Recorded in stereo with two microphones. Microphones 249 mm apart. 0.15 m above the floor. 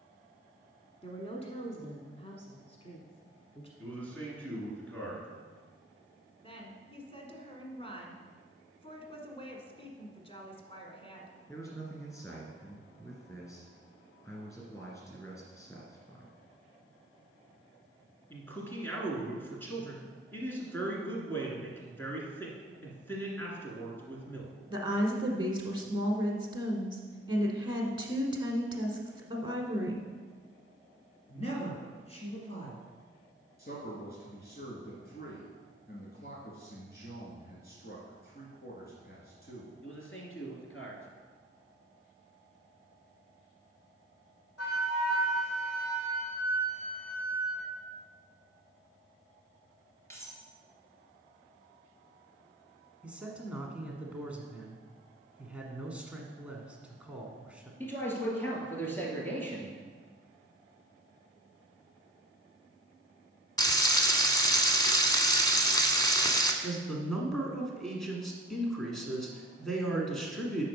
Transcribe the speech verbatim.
There were no towns near or houses in the streets. And it was the same, too, with the car. Then he said to her in rhyme, for it was a way of speaking the jolly squire had, there was nothing in sight, and with this I was obliged to rest satisfied. In cooking arrowroot for children, it is a very good way to make it very thick, and thin it afterwards with milk. The eyes of the beast were small red stones, and it had two tiny tusks of ivory. Never, she replied. Supper was to be served at three, and the clock of Saint Jean had struck three quarters past two. It was the same, too, with the cart. He set to knocking at the doors again. He had no strength left to call or shut. He tries to account for their segregation. As the number of agents increases, they are distributed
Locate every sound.
1.0 s a woman speaking: 25° left (ahead or behind), 1.1 m
3.8 s a man speaking: 5° left (ahead or behind), 2.5 m
6.4 s a woman speaking: 25° left (ahead or behind), 1.5 m
11.5 s a man speaking: 10° left (ahead or behind), 2 m
18.3 s a man speaking: 10° left (ahead or behind), 2 m
24.7 s a woman speaking: 20° right (ahead or behind), 1.3 m
31.3 s a man speaking: 25° left (ahead or behind), 2.5 m
33.6 s a man speaking: 40° left (ahead or behind), 1.9 m
39.8 s a man speaking: 55° left (ahead or behind), 2 m
44.6 s a flute: 75° left (ahead or behind), 2.5 m
50.1 s cutlery clinking: 10° left (ahead or behind), 1.8 m
53.0 s a man speaking: 5° right (ahead or behind), 1.3 m
57.8 s a man speaking: 10° left (ahead or behind), 2.5 m
63.6 s frying: 15° left (ahead or behind), 0.8 m
66.6 s a man speaking: centre (ahead or behind), 1.6 m